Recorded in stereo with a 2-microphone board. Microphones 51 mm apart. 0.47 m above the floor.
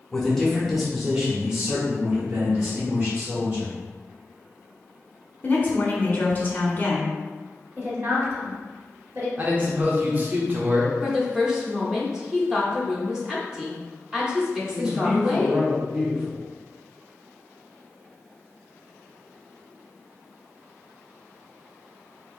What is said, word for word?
With a different disposition, he certainly would have been a distinguished soldier. The next morning they drove to town again. It had not come, but it... I didn't suppose you'd stoop to work. For the first moment, he thought the room was empty, and his vixen got away. Rather beautiful.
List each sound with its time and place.
0.1 s a man speaking: 10° left (ahead or behind), 1.2 m; by 3.7 s 35° right (ahead or behind), 2 m
5.4 s a woman speaking: 35° left (ahead or behind), 1.2 m
7.8 s a woman speaking: 55° right (ahead or behind), 1.7 m
9.4 s a man speaking: 35° right (ahead or behind), 0.8 m
11.0 s a woman speaking: 10° right (ahead or behind), 0.9 m
14.7 s a man speaking: 20° right (ahead or behind), 0.8 m